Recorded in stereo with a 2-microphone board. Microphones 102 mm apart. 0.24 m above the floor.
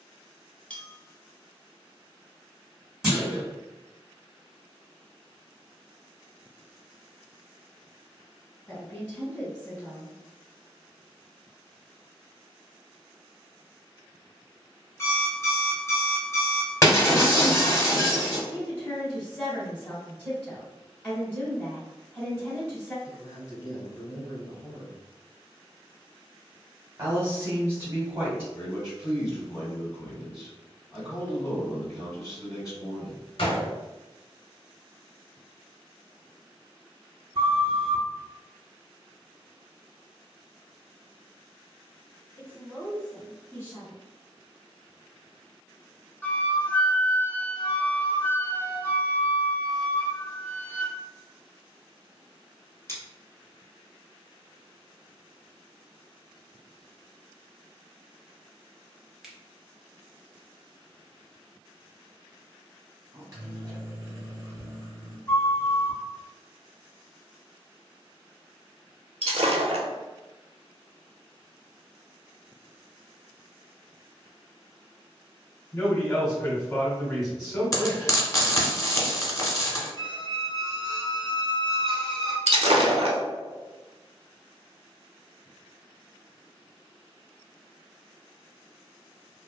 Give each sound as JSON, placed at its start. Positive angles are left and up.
{"t": 0.7, "sound": "a bell", "side_deg": 10, "distance_m": 0.8}
{"t": 3.0, "sound": "a clunk", "side_deg": -5, "distance_m": 1.7}
{"t": 8.7, "sound": "a woman speaking", "side_deg": 15, "distance_m": 1.6}
{"t": 15.0, "sound": "an alarm clock", "side_deg": 25, "distance_m": 1.4}
{"t": 16.8, "sound": "breaking glass", "side_deg": 30, "distance_m": 0.9}
{"t": 18.5, "sound": "a woman speaking", "side_deg": 15, "distance_m": 1.0}
{"t": 23.1, "sound": "a man speaking", "side_deg": 35, "distance_m": 1.1}
{"t": 27.0, "sound": "a woman speaking", "side_deg": -25, "distance_m": 1.2}
{"t": 28.5, "sound": "a man speaking", "side_deg": 30, "distance_m": 1.6}
{"t": 33.4, "sound": "a gunshot", "side_deg": 60, "distance_m": 0.8}
{"t": 37.4, "sound": "a flute", "side_deg": -60, "distance_m": 0.8}
{"t": 42.4, "sound": "a woman speaking", "side_deg": 20, "distance_m": 1.7}
{"t": 46.2, "sound": "a flute", "side_deg": 15, "distance_m": 0.5}
{"t": 52.9, "sound": "scissors", "side_deg": 25, "distance_m": 1.4}
{"t": 59.2, "sound": "a finger snap", "side_deg": -5, "distance_m": 0.8}
{"t": 63.1, "sound": "a microwave", "side_deg": -35, "distance_m": 1.1}
{"t": 65.3, "sound": "a flute", "side_deg": 25, "distance_m": 0.7}
{"t": 69.2, "sound": "breaking glass", "side_deg": -85, "distance_m": 0.6}
{"t": 75.7, "sound": "a man speaking", "side_deg": 30, "distance_m": 1.0}
{"t": 77.7, "sound": "frying", "side_deg": 35, "distance_m": 0.7}
{"t": 80.0, "sound": "a squeak", "side_deg": 45, "distance_m": 0.7}
{"t": 82.5, "sound": "breaking glass", "side_deg": -75, "distance_m": 0.6}